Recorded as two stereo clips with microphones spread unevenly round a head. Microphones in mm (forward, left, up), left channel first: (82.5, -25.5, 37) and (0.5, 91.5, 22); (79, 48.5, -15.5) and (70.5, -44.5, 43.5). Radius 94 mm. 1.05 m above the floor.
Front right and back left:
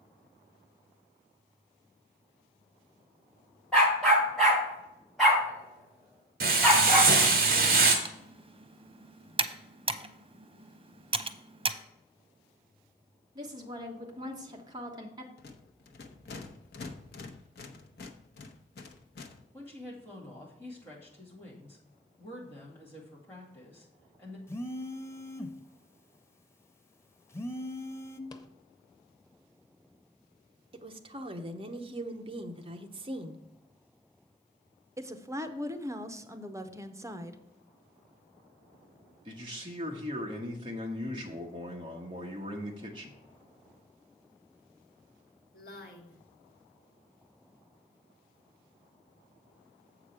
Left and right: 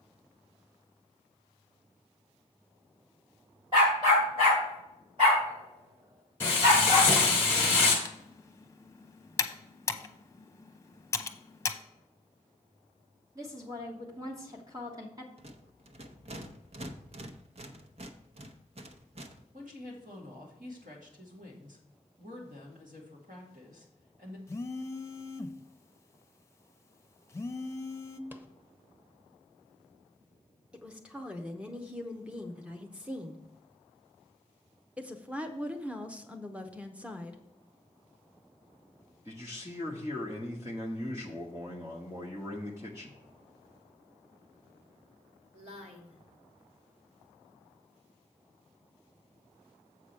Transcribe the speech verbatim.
This is what I would once have called an ep. When she had flown off, he stretched his wings, whirred them as if for practice, and then... It was taller than any human being that I had seen. It's a flat wooden house on the left-hand side. Did you see or hear anything unusual going on while you were in the kitchen? Line.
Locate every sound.
3.7 s a dog barking: 135° right, 1.8 m; by 7.1 s 145° right, 3.5 m
6.4 s frying: 165° left, 1.4 m
8.1 s typing on a keyboard: 85° left, 0.7 m
13.3 s a woman speaking: 175° right, 1.1 m
15.4 s a rattle: 85° right, 0.8 m
19.5 s a woman speaking: 135° right, 2 m
24.5 s a phone buzzing: 15° left, 0.7 m
28.3 s a rattle: 5° left, 1.0 m
30.7 s a woman speaking: 155° left, 0.8 m
35.0 s a woman speaking: 120° left, 0.7 m
39.2 s a man speaking: 170° right, 1.1 m
45.5 s a woman speaking: 90° right, 2.0 m